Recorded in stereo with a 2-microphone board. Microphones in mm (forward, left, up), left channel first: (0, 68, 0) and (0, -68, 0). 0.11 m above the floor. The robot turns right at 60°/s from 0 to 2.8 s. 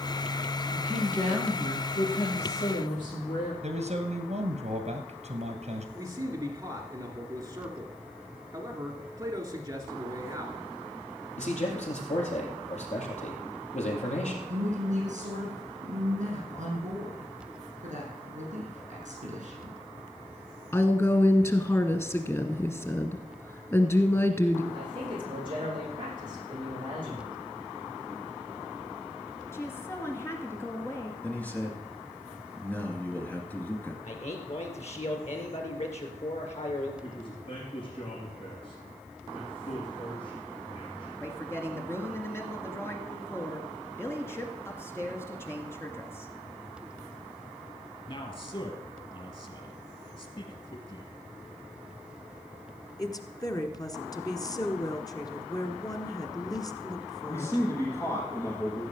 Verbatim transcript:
He gambled with himself somewhere. There is only one drawback to my plan. We seem to be caught in a hopeless circle. However, Plato suggested a way out. You see, Jefferson's forte, or specialty, was information. And we can leave a sort of map on board for that relief expedition. I'll go into harness again, he said, and do my duty. I think it's more generally practiced than you imagine. She is so unhappy to go away. Then he said, now you will have to look at. I ain't going to shield anybody rich or poor or higher. It was a thankless job at best, and full of hardship. Right for getting the room in the middle of the drawing room floor, Billy tripped upstairs to change her dress. Now, sir, I say, speak quickly. It's very pleasant to be so well treated where one had least looked for. We seem to be caught in the whole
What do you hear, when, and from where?
0.7 s a woman speaking: 25° right, 3 m; by 3.5 s 100° left, 3 m
3.6 s a man speaking: 55° right (ahead or behind), 2.0 m
6.0 s a man speaking: 25° right (ahead or behind), 1.8 m
11.4 s a man speaking: 60° left (ahead or behind), 3.5 m
14.5 s a woman speaking: 65° right (ahead or behind), 6 m
20.7 s a woman speaking: 20° left (ahead or behind), 1.5 m
24.7 s a man speaking: 35° right (ahead or behind), 7 m
29.5 s a woman speaking: 20° left (ahead or behind), 2.0 m
31.2 s a man speaking: 10° left (ahead or behind), 2 m
34.0 s a man speaking: 55° left (ahead or behind), 2.5 m
37.0 s a man speaking: 45° left (ahead or behind), 4.5 m
41.2 s a man speaking: 20° left (ahead or behind), 1.8 m
48.1 s a man speaking: 40° left (ahead or behind), 2.5 m
53.0 s a woman speaking: 30° left (ahead or behind), 1.2 m
57.3 s a man speaking: 20° left (ahead or behind), 4 m